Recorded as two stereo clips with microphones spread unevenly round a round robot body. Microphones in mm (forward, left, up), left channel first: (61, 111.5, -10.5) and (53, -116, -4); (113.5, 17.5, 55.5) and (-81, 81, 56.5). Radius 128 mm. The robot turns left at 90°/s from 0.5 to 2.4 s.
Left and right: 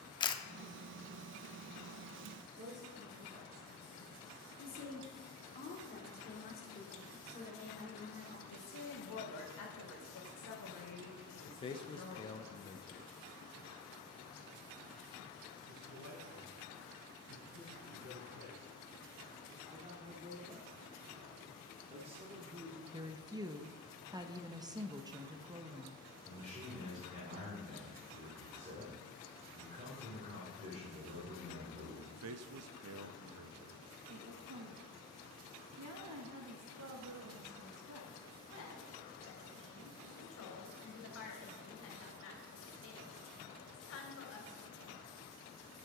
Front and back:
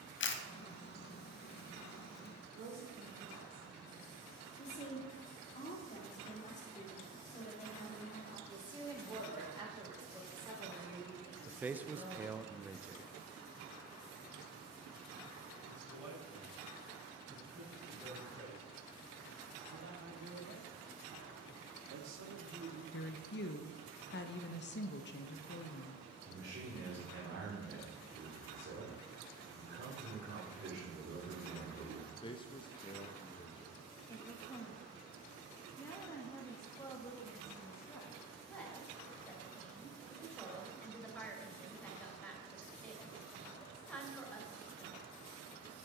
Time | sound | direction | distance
0.2 | a camera shutter | 15° left | 0.8 m
2.5 | a woman speaking | 145° right | 3.5 m
4.6 | a woman speaking | 40° left | 2.5 m
8.5 | a woman speaking | 95° left | 4 m
11.5 | a man speaking | 90° left | 0.5 m
15.6 | a man speaking | 75° left | 4 m
19.7 | a man speaking | 165° right | 1.5 m
22.9 | a woman speaking | 20° right | 0.6 m
26.2 | a man speaking | 155° right | 3 m
32.0 | a man speaking | 85° right | 0.6 m
34.1 | a woman speaking | 95° right | 1.1 m
38.5 | a woman speaking | 65° left | 3.5 m